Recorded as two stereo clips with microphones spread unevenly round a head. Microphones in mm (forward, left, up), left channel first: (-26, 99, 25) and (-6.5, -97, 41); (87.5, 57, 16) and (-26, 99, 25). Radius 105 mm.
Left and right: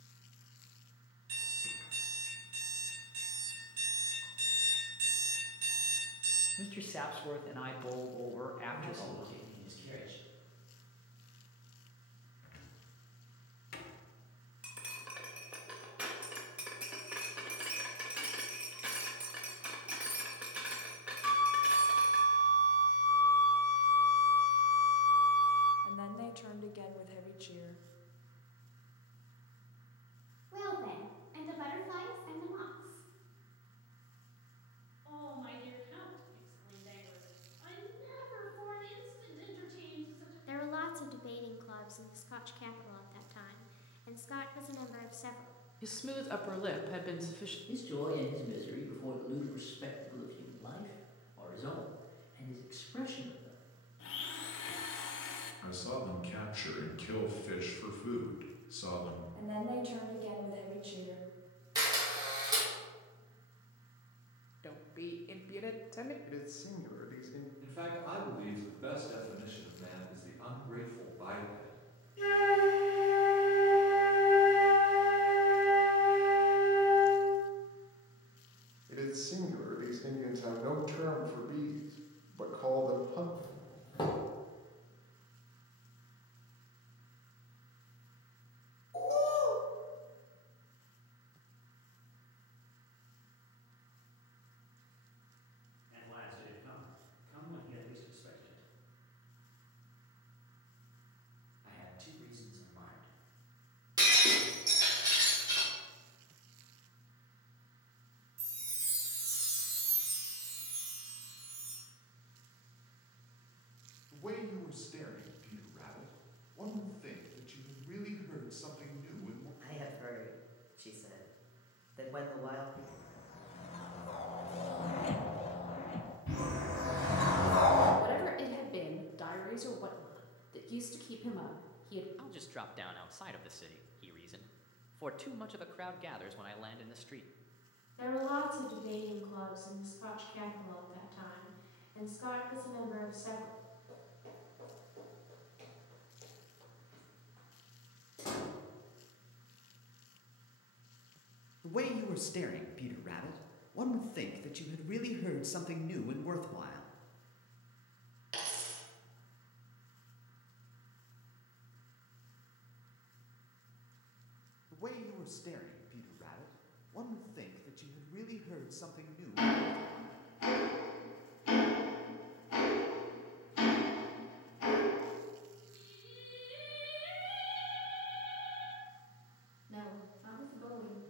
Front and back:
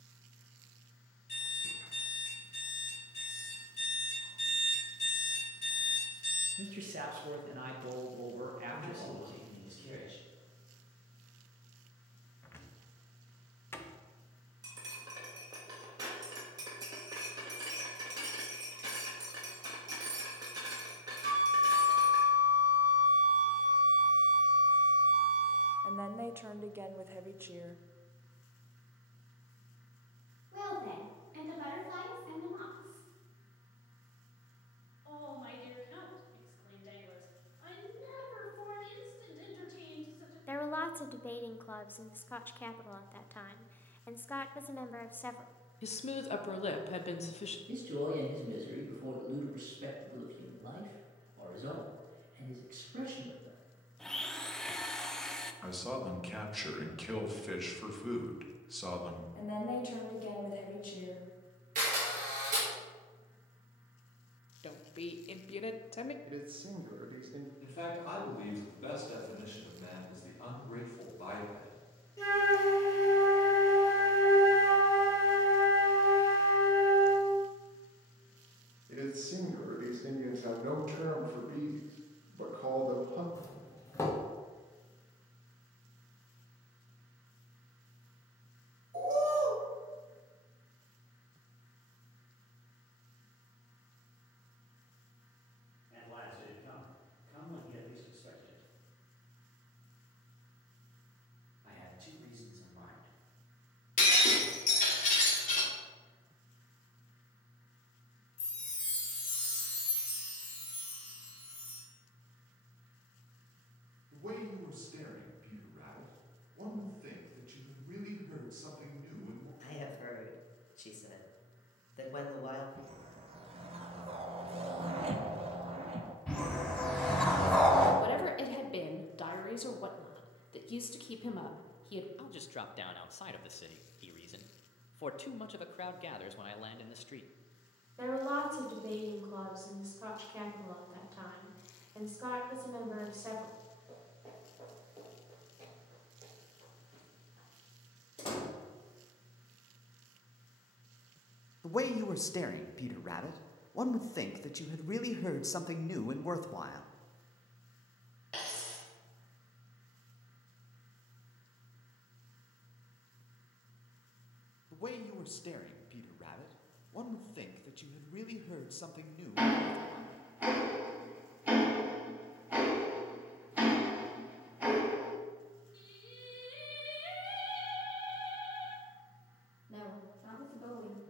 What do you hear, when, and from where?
1.3 s an alarm clock: 75° right, 2.5 m
6.6 s a man speaking: straight behind, 1.1 m
8.7 s a man speaking: 85° right, 3 m
12.4 s a cupboard door: 50° left, 0.8 m
14.6 s cutlery clinking: 160° right, 0.9 m
21.2 s a flute: 170° right, 3.5 m
25.8 s a woman speaking: 85° left, 0.6 m
30.5 s a woman speaking: 160° right, 2.5 m
35.0 s a woman speaking: 20° right, 3.5 m
40.5 s a woman speaking: 55° left, 0.6 m
45.8 s a woman speaking: 10° left, 0.8 m
47.7 s a man speaking: 175° left, 2.5 m
54.0 s a blender: 65° left, 0.7 m
55.6 s a man speaking: 70° left, 1.5 m
59.4 s a woman speaking: 20° right, 1.9 m
61.8 s a camera shutter: 155° right, 2.5 m
64.6 s a woman speaking: 20° left, 0.7 m
66.2 s a man speaking: 115° left, 0.7 m
67.6 s a man speaking: 5° right, 3.5 m
72.2 s a flute: 45° left, 2 m
78.9 s a man speaking: 155° right, 1.5 m
83.3 s a doorbell: 35° left, 1.4 m
88.9 s a bird: 150° left, 1.5 m
95.9 s a man speaking: 75° right, 2.5 m
101.6 s a man speaking: 135° right, 3.5 m
104.0 s breaking glass: 15° right, 2.5 m
108.4 s a chime: 65° right, 2.5 m
114.1 s a man speaking: 175° right, 1.9 m
119.6 s a man speaking: 5° right, 1.3 m
122.8 s a whoosh: 155° left, 0.6 m
126.3 s a whoosh: 65° left, 3 m
128.0 s a woman speaking: 25° left, 1.0 m
132.2 s a man speaking: 5° left, 0.5 m
138.0 s a woman speaking: 85° left, 1.9 m
143.9 s footsteps: 110° right, 2.5 m; by 147.5 s 160° right, 2.5 m
148.2 s a door slam: 20° left, 2.5 m
151.6 s a man speaking: 45° left, 0.6 m
158.3 s a dropped coin: 110° right, 1.6 m
164.7 s a man speaking: 20° left, 0.7 m
169.4 s ticking: 80° left, 1.5 m
175.7 s singing: 35° left, 2.5 m
179.7 s a woman speaking: 100° right, 3.5 m